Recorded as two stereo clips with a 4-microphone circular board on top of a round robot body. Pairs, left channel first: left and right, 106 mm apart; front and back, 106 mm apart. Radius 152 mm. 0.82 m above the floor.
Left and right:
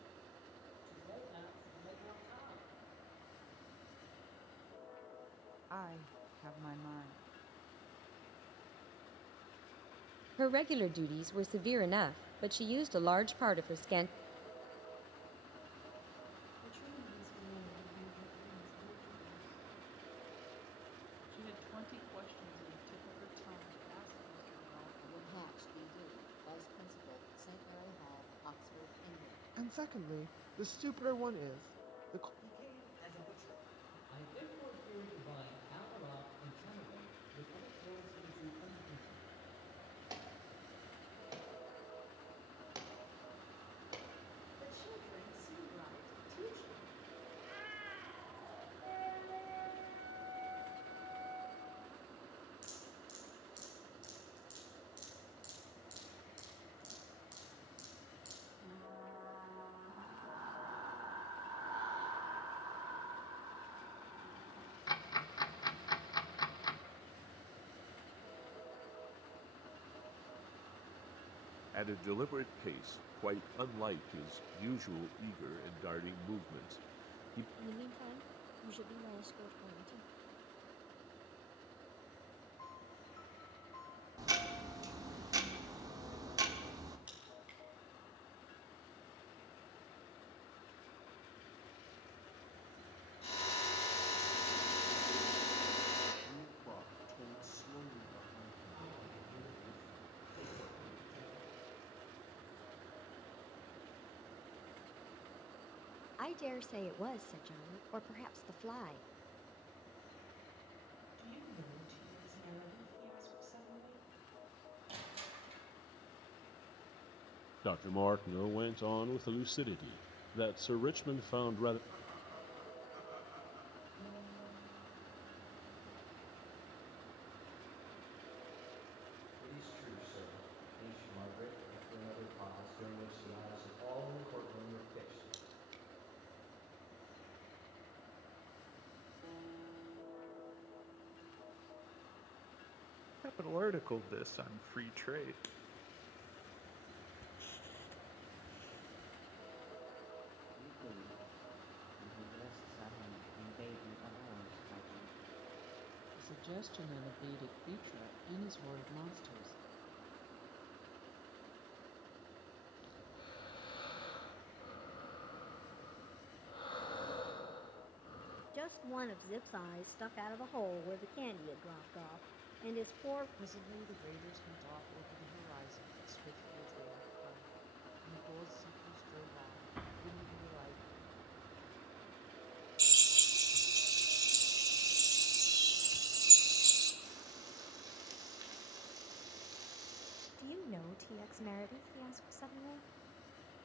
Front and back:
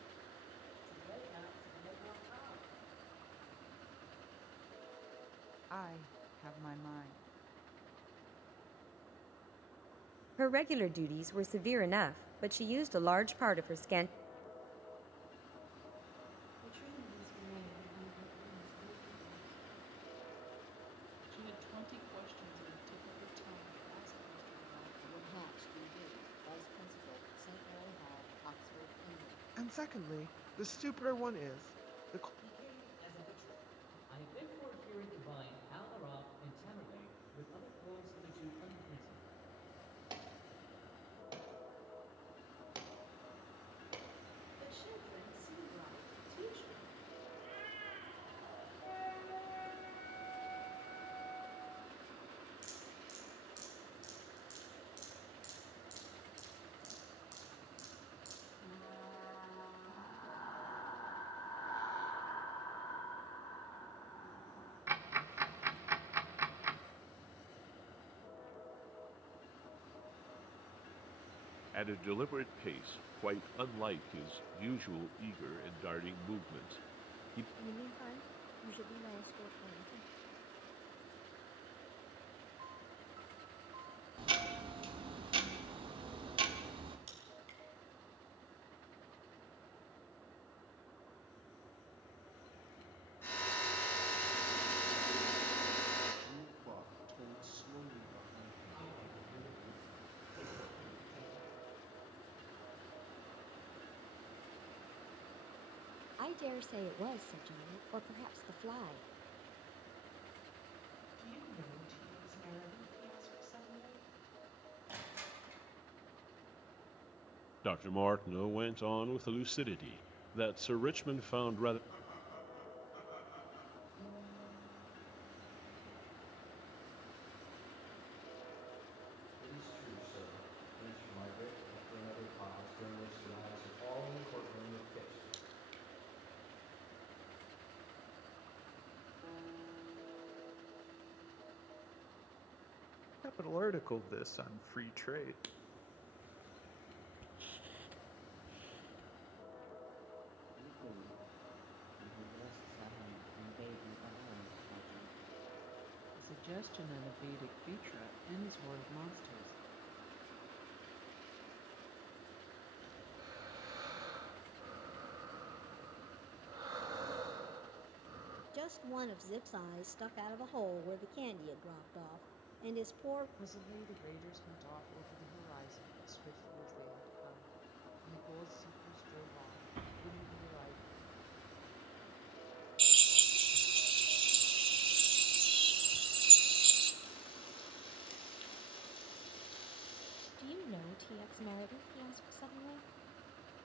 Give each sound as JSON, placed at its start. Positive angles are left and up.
{"t": 0.9, "sound": "a man speaking", "azimuth_deg": -125, "distance_m": 6.0}
{"t": 5.7, "sound": "a woman speaking", "azimuth_deg": -90, "distance_m": 0.9}
{"t": 10.4, "sound": "a woman speaking", "azimuth_deg": -120, "distance_m": 0.5}
{"t": 16.6, "sound": "a woman speaking", "azimuth_deg": 105, "distance_m": 3.5}
{"t": 21.3, "sound": "a woman speaking", "azimuth_deg": -165, "distance_m": 1.9}
{"t": 25.0, "sound": "a woman speaking", "azimuth_deg": 45, "distance_m": 1.2}
{"t": 29.6, "sound": "a woman speaking", "azimuth_deg": -85, "distance_m": 0.5}
{"t": 32.4, "sound": "a man speaking", "azimuth_deg": 25, "distance_m": 4.0}
{"t": 34.1, "sound": "a man speaking", "azimuth_deg": 60, "distance_m": 3.5}
{"t": 40.1, "sound": "an alarm", "azimuth_deg": -140, "distance_m": 3.5}
{"t": 44.6, "sound": "a woman speaking", "azimuth_deg": -150, "distance_m": 4.5}
{"t": 47.4, "sound": "a cat meowing", "azimuth_deg": -170, "distance_m": 1.3}
{"t": 48.8, "sound": "a flute", "azimuth_deg": -40, "distance_m": 6.5}
{"t": 52.6, "sound": "dripping", "azimuth_deg": -135, "distance_m": 7.5}
{"t": 58.6, "sound": "frying", "azimuth_deg": -50, "distance_m": 9.0}
{"t": 64.9, "sound": "ticking", "azimuth_deg": 125, "distance_m": 1.3}
{"t": 71.7, "sound": "a man speaking", "azimuth_deg": -115, "distance_m": 0.5}
{"t": 77.6, "sound": "a woman speaking", "azimuth_deg": -70, "distance_m": 0.8}
{"t": 82.6, "sound": "a piano", "azimuth_deg": 145, "distance_m": 1.8}
{"t": 84.2, "sound": "ticking", "azimuth_deg": -145, "distance_m": 1.7}
{"t": 87.1, "sound": "a crack", "azimuth_deg": -165, "distance_m": 5.5}
{"t": 93.2, "sound": "a drill", "azimuth_deg": 65, "distance_m": 6.0}
{"t": 96.2, "sound": "a man speaking", "azimuth_deg": 150, "distance_m": 2.5}
{"t": 98.7, "sound": "a man speaking", "azimuth_deg": -95, "distance_m": 5.5}
{"t": 100.2, "sound": "breathing", "azimuth_deg": 115, "distance_m": 3.5}
{"t": 106.2, "sound": "a woman speaking", "azimuth_deg": 170, "distance_m": 0.7}
{"t": 111.2, "sound": "a woman speaking", "azimuth_deg": -100, "distance_m": 5.0}
{"t": 114.9, "sound": "crushing", "azimuth_deg": -110, "distance_m": 4.0}
{"t": 117.6, "sound": "a man speaking", "azimuth_deg": 80, "distance_m": 0.5}
{"t": 121.9, "sound": "laughter", "azimuth_deg": -45, "distance_m": 9.5}
{"t": 124.0, "sound": "a guitar", "azimuth_deg": 50, "distance_m": 3.0}
{"t": 129.4, "sound": "a man speaking", "azimuth_deg": -55, "distance_m": 4.0}
{"t": 135.3, "sound": "a crack", "azimuth_deg": -140, "distance_m": 0.9}
{"t": 139.2, "sound": "a guitar", "azimuth_deg": -115, "distance_m": 2.5}
{"t": 143.2, "sound": "a man speaking", "azimuth_deg": -40, "distance_m": 0.8}
{"t": 145.4, "sound": "writing", "azimuth_deg": 125, "distance_m": 0.8}
{"t": 150.6, "sound": "a man speaking", "azimuth_deg": -170, "distance_m": 1.9}
{"t": 156.2, "sound": "a woman speaking", "azimuth_deg": -110, "distance_m": 1.1}
{"t": 162.8, "sound": "breathing", "azimuth_deg": 130, "distance_m": 1.6}
{"t": 168.5, "sound": "a woman speaking", "azimuth_deg": 165, "distance_m": 0.7}
{"t": 173.4, "sound": "a woman speaking", "azimuth_deg": -45, "distance_m": 1.2}
{"t": 179.8, "sound": "an explosion", "azimuth_deg": -170, "distance_m": 0.8}
{"t": 182.8, "sound": "a drill", "azimuth_deg": -145, "distance_m": 1.1}
{"t": 187.0, "sound": "frying", "azimuth_deg": -35, "distance_m": 2.0}
{"t": 190.4, "sound": "a woman speaking", "azimuth_deg": 30, "distance_m": 1.0}